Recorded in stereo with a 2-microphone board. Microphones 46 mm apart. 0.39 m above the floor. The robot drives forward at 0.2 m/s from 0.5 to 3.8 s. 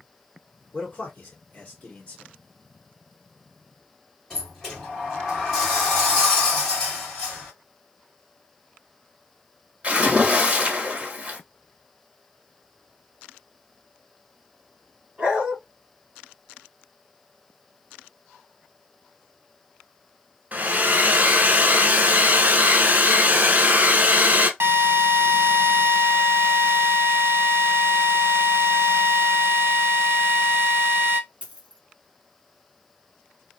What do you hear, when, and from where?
0.7 s a man speaking: 30° left (ahead or behind), 1.2 m
4.3 s a sliding door: 10° left (ahead or behind), 1.9 m
9.8 s a splash: 25° right (ahead or behind), 1.1 m
15.2 s a dog barking: 15° right (ahead or behind), 2 m
20.5 s a hair dryer: 35° right (ahead or behind), 0.7 m
24.6 s a drill: 65° right (ahead or behind), 0.6 m
31.4 s a dropped coin: 25° right (ahead or behind), 0.8 m